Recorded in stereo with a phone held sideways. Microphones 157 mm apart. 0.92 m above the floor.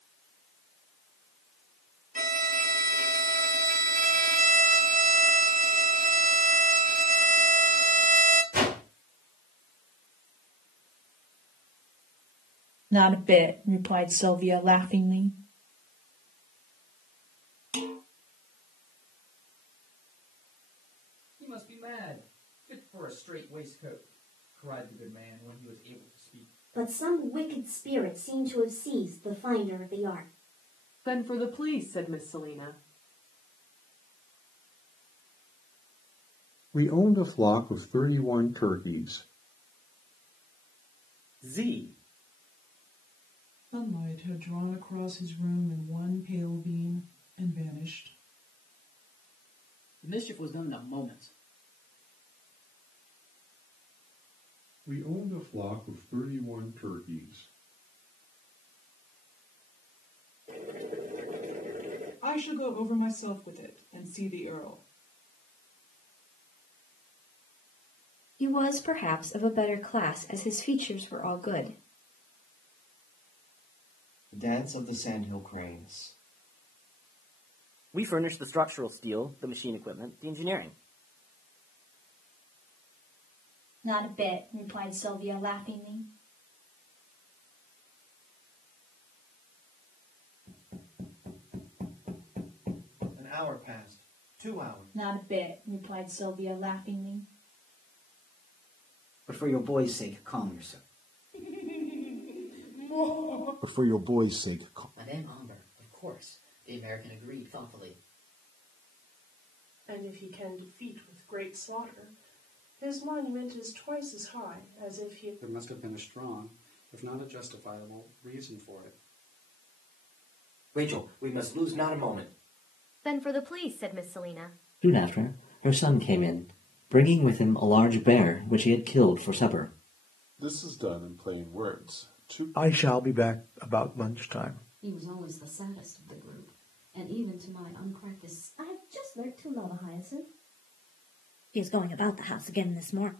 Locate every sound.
2.1 s a violin: 60° right (ahead or behind), 1.2 m
8.5 s a whoosh: 85° right, 3 m
12.9 s a woman speaking: 60° right (ahead or behind), 0.9 m
17.7 s a snare drum: 55° right (ahead or behind), 1.3 m
21.4 s a man speaking: 45° right (ahead or behind), 4 m
26.8 s a woman speaking: 70° right (ahead or behind), 2.5 m
31.1 s a woman speaking: 30° left (ahead or behind), 1.2 m
36.7 s a man speaking: 25° left (ahead or behind), 0.8 m
41.4 s a man speaking: 15° right (ahead or behind), 1.5 m
43.7 s a woman speaking: 85° right, 4 m
50.0 s a man speaking: 60° left (ahead or behind), 1.7 m
54.9 s a man speaking: 75° right (ahead or behind), 3.5 m
60.5 s boiling: 60° right (ahead or behind), 2 m
62.2 s a woman speaking: 50° left (ahead or behind), 1.5 m
68.4 s a woman speaking: 55° left (ahead or behind), 1.3 m
74.3 s a man speaking: 55° left (ahead or behind), 1.6 m
77.9 s a man speaking: 15° right (ahead or behind), 0.6 m
83.8 s a woman speaking: 60° right (ahead or behind), 2.5 m
90.5 s tapping: 55° right (ahead or behind), 2 m
93.2 s a man speaking: 70° right (ahead or behind), 4 m
94.9 s a woman speaking: 60° right (ahead or behind), 2 m
99.3 s a man speaking: 5° left (ahead or behind), 1.8 m
101.3 s laughter: 50° left (ahead or behind), 1.6 m
103.6 s a man speaking: 30° right (ahead or behind), 0.5 m
105.0 s a man speaking: 70° right (ahead or behind), 3.5 m
109.9 s a woman speaking: 65° right (ahead or behind), 4.5 m
115.4 s a man speaking: 80° right, 2.5 m
120.8 s a man speaking: 60° right (ahead or behind), 4 m
123.0 s a woman speaking: centre (ahead or behind), 1.0 m
124.8 s a man speaking: 55° left (ahead or behind), 0.8 m
130.4 s a man speaking: 35° right (ahead or behind), 1.3 m
132.6 s a man speaking: 15° left (ahead or behind), 0.7 m
134.8 s a woman speaking: 40° right (ahead or behind), 3 m
138.6 s a woman speaking: 55° right (ahead or behind), 1.8 m
141.6 s a woman speaking: 60° left (ahead or behind), 0.8 m